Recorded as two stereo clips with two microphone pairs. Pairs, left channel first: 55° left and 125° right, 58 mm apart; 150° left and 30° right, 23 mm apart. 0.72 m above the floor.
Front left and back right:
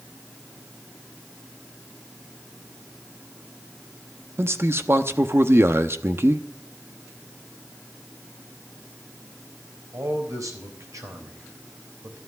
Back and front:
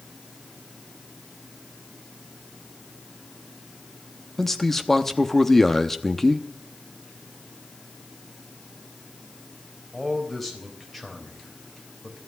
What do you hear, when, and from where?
4.4 s a man speaking: 140° right, 0.9 m
9.9 s a man speaking: 125° right, 3.5 m